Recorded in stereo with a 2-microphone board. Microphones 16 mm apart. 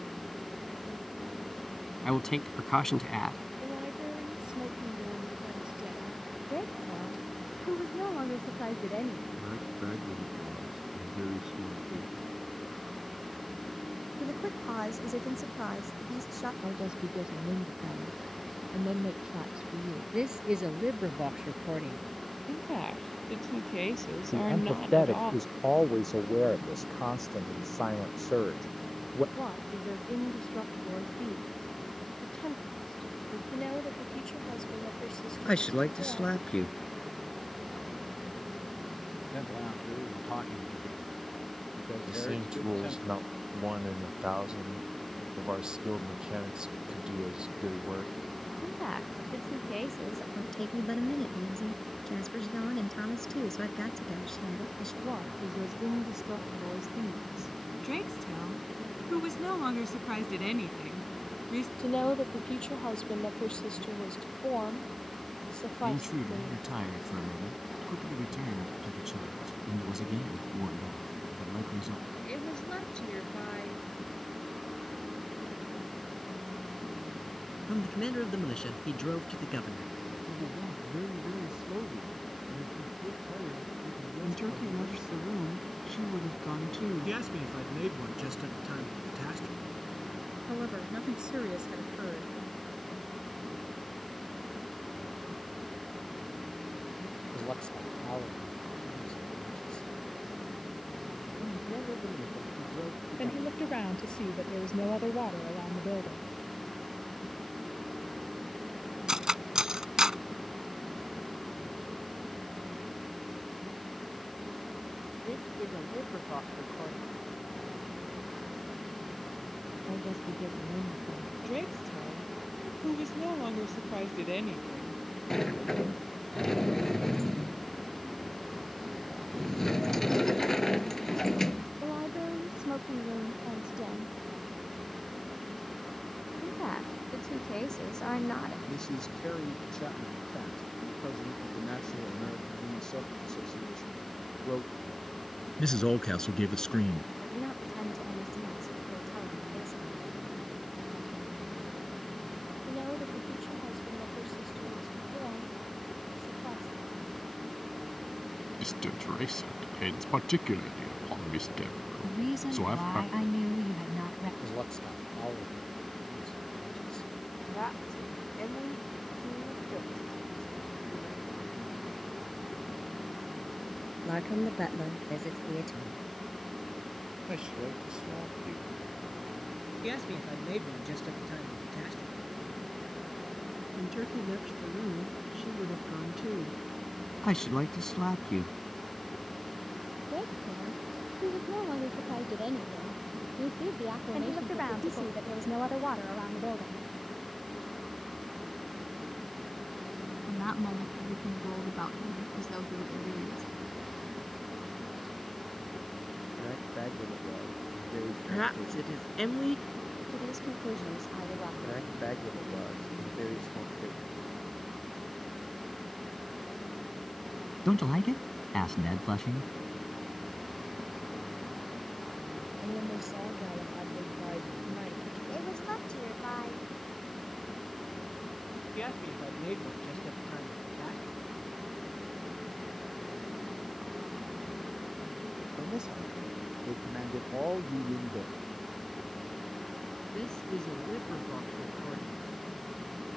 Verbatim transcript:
I will take the precaution to add. The library, smoking room, went down. Bed club? Who was no longer surprised at anything. Not fragment was a very small thing. With a quick pause, as if in surprise, the beast shot. I'll just be getting wind of them, and then make tracks for you. This is a LibriVox recording. In fact, the two cases the are not at all. The empathetic is always aware of this constant and silent surge. What is their indestructible feet? The tempest. To know that the future husband of her sister. I should like to slap you. The same tools, not one in a thousand of our skilled mechanics could do as good work. In fact, the two cases won't take me but a minute, Lindsay. Jasper's gone and Thomas too, so I've got to go, Shadow. What is as indestructible as thieves? Drakestail, who was no longer surprised at anything, to know that the future husband of her sister was deformed, sufficed. The intruder retired for a moment, quickly returned to the charge, and was again warded off, with a like result. It was left here by... From the commander of the militia, he drove to the governor. He walked very, very slowly, and if he was tired, when Turkey left the room, she would have gone too. He asked me if I'd made one just at the time of the catastrophe. However, nothing serious had occurred. It looks like Howard. Then he looked around to see that there was no other water around the building. This is a LibriVox recording. I'll just be getting wind of them. Drakestail, who was no longer surprised at anything. The library, smoking room, and den. In fact, the two cases are not. Missus Carrie Chapman Pratt, president of the National American Women's Suffrage Association, wrote. Missus Oldcastle gave a scream. I do not pretend to any secrets before telling the case. To know that the future husband of her sister was deformed, suffice it for me. Mister Tracer depends particularly upon Miss Devereaux. The reason so why I've... I knew you had not read. His luck stopped howling at the keys and hinges. Perhaps it was Emily King Phillips who left. Larcom the butler visits the attorney. I should like to slap you. He asked me if I'd made one just at the time of the catastrophe. When Turkey left the room, she would have gone too. I should like to slap you. Drakestail, who was no longer surprised at anything, received the acclamation. And he looked around to see that there was no other water around the building. From that moment, everything rolled about him as though he were delirious. An fragment it was. Very Perhaps it is Emily. To these conclusions, I erupted. An fragment it was. A very small figure. Don't you like it? Asked Ned, flushing. And when they saw Galahad, they cried, "Knight." It was left here by... He asked me if I'd made one just at the time of the catastrophe. In this hospital, they commanded all Union beds. This is a LibriVox recording.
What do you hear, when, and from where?
2.0 s a man speaking: 25° left (ahead or behind)
3.6 s a woman speaking: 70° right (ahead or behind)
6.5 s a woman speaking: 80° left
9.4 s a man speaking: 40° right (ahead or behind)
14.2 s a woman speaking: 5° right (ahead or behind)
16.6 s a woman speaking: 70° right (ahead or behind)
20.1 s a man speaking: 50° right (ahead or behind)
22.5 s a woman speaking: 15° left (ahead or behind)
24.3 s a man speaking: 10° left (ahead or behind)
29.4 s a woman speaking: 50° left (ahead or behind)
33.5 s a woman speaking: 40° left (ahead or behind)
35.5 s a man speaking: 60° left (ahead or behind)
39.3 s a man speaking: 60° left (ahead or behind)
42.1 s a man speaking: 55° right (ahead or behind)
48.6 s a woman speaking: 5° left (ahead or behind)
50.4 s a woman speaking: 25° left (ahead or behind)
55.0 s a woman speaking: 30° right (ahead or behind)
57.8 s a woman speaking: 10° left (ahead or behind)
61.8 s a woman speaking: 60° left (ahead or behind)
65.8 s a man speaking: 25° right (ahead or behind)
72.2 s a woman speaking: 55° left (ahead or behind)
77.7 s a man speaking: 45° left (ahead or behind)
80.3 s a man speaking: 50° right (ahead or behind)
84.2 s a woman speaking: 20° left (ahead or behind)
87.0 s a man speaking: 25° right (ahead or behind)
90.5 s a woman speaking: 60° right (ahead or behind)
97.3 s a man speaking: 75° left (ahead or behind)
101.4 s a man speaking: 55° left (ahead or behind)
103.2 s a woman speaking: 70° left (ahead or behind)
109.1 s cutlery clinking: 45° right (ahead or behind)
115.2 s a man speaking: 30° left (ahead or behind)
119.9 s a woman speaking: 5° left (ahead or behind)
121.4 s a woman speaking: 5° left (ahead or behind)
125.3 s a sliding door: 25° left (ahead or behind)
131.8 s a woman speaking: 55° right (ahead or behind)
136.4 s a woman speaking: 40° left (ahead or behind)
138.7 s a man speaking: 40° left (ahead or behind)
145.6 s a man speaking: 35° left (ahead or behind)
147.2 s a woman speaking: 10° left (ahead or behind)
152.7 s a woman speaking: centre (ahead or behind)
158.6 s a man speaking: 25° left (ahead or behind)
162.0 s a woman speaking: 5° right (ahead or behind)
164.4 s a man speaking: 40° left (ahead or behind)
167.5 s a woman speaking: 55° left (ahead or behind)
174.1 s a woman speaking: 10° left (ahead or behind)
177.2 s a man speaking: 50° right (ahead or behind)
179.8 s a man speaking: 5° left (ahead or behind)
183.8 s a woman speaking: 15° right (ahead or behind)
187.2 s a man speaking: 35° left (ahead or behind)
190.1 s a woman speaking: 35° right (ahead or behind)
194.1 s a woman speaking: 5° left (ahead or behind)
200.3 s a woman speaking: 35° left (ahead or behind)
206.4 s a man speaking: 60° left (ahead or behind)
208.3 s a woman speaking: 25° left (ahead or behind)
210.1 s a woman speaking: 10° left (ahead or behind)
211.6 s a man speaking: 70° left (ahead or behind)
217.7 s a man speaking: 25° left (ahead or behind)
222.6 s a woman speaking: 20° right (ahead or behind)
225.3 s a woman speaking: 60° left (ahead or behind)
228.8 s a man speaking: 85° left
235.6 s a man speaking: 50° right (ahead or behind)
240.1 s a man speaking: 50° left (ahead or behind)